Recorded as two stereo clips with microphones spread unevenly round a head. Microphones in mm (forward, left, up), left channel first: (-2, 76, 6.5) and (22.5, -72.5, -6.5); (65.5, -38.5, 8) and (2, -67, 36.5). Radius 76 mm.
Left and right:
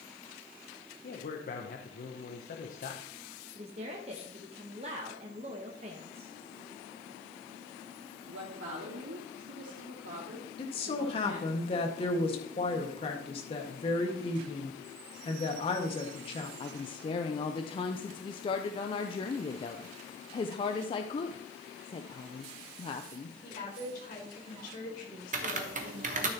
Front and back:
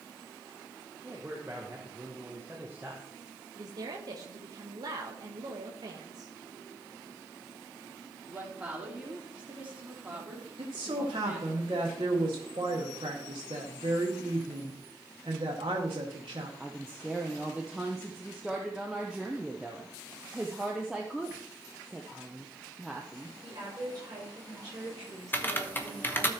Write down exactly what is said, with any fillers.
Yeah, George Brown had to really when he suddenly stopped. It is their ambition to become loud and loyal fans. What followed you, Mister Micawber? It so happened that there was choir practice that very evening, and that I was at the chapel. I've been staring all the time since we started on our journey, Adela. As hard as I could, said Holly, laughing. The average height of mature trees grew in the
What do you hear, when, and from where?
1.0 s a man speaking: 135° left, 0.8 m
3.5 s a woman speaking: 135° right, 1.1 m
8.3 s a woman speaking: 85° right, 3 m
10.6 s a woman speaking: 155° left, 1.7 m
16.6 s a woman speaking: 140° left, 0.5 m
23.4 s a woman speaking: 140° left, 4 m
25.3 s typing on a keyboard: 40° right, 1.1 m